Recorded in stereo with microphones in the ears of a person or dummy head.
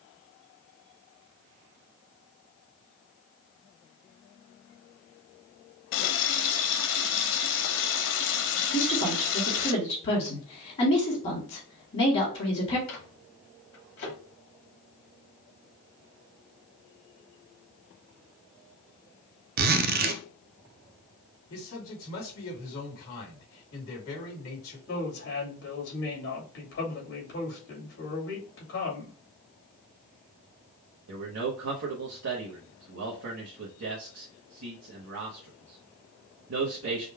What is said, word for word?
Mister Bunt was a privileged person, and Missus Bunt made up for his appearance. His subjects must be of his own kind, in their very nature. Those handbills may not be publicly posted for a week to come. There were no comfortable study rooms, well furnished with desks, seats, and rostrums. No spacious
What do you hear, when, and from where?
5.9 s a running tap: 65° left (ahead or behind), 0.6 m
8.7 s a woman speaking: 30° left (ahead or behind), 2.5 m
12.9 s a microwave: 60° left (ahead or behind), 2.5 m
19.6 s a zipper: 50° right (ahead or behind), 0.5 m
21.5 s a man speaking: 45° left (ahead or behind), 3 m
24.9 s a woman speaking: 55° left (ahead or behind), 2.5 m
31.1 s a man speaking: 75° right (ahead or behind), 0.9 m